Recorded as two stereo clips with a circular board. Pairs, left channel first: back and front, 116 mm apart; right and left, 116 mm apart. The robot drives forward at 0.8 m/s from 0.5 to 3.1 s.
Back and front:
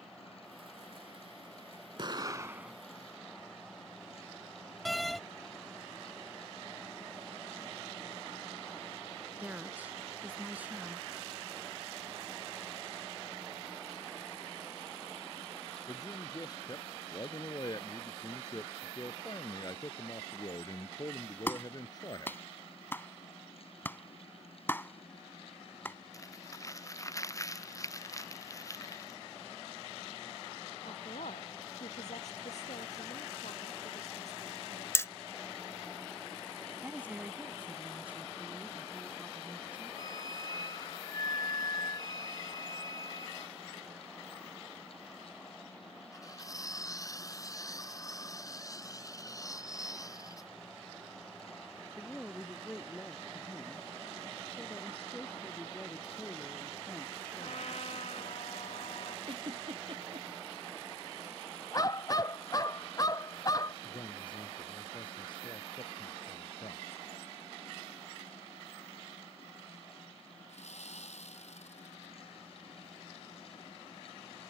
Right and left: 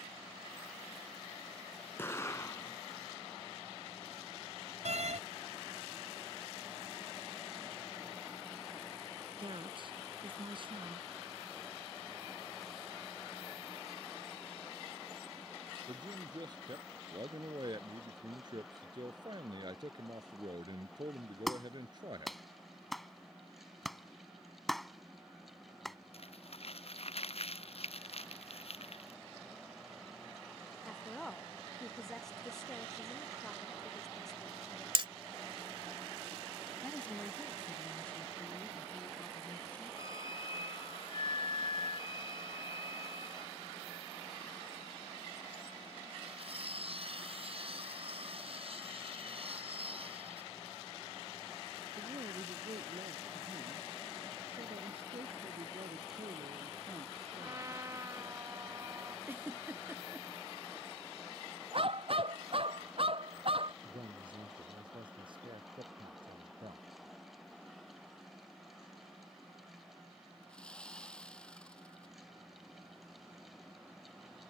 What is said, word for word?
Here is my pen. The Jim just kept plugging away at me between the trips until finally I took him off the road and told him to go ahead and try it. After all, he possessed the stoicism required for this responsibility. That is very good, said the military crew of the Alpha Institute. The world is a great loss to him, so that he spoke with his brother Taylor in French. Again, as after my personal square footprints on the top.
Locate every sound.
2.0 s an explosion: 30° right; by 2.7 s 75° right
4.8 s a door slam: 90° left
9.4 s a woman speaking: 70° left
15.9 s a man speaking: 130° left
21.5 s a clap: 175° right
26.1 s crumpling: 120° right
30.9 s a woman speaking: 175° right
35.0 s hammering: 115° left
36.8 s a woman speaking: 45° right
40.0 s a flute: 125° right
46.1 s cutlery clinking: 120° left
52.0 s a woman speaking: 105° left
57.4 s a trumpet: 155° left
59.3 s a giggle: 20° left
61.7 s a dog barking: 125° left
63.8 s a man speaking: 135° left
70.5 s sawing: 170° right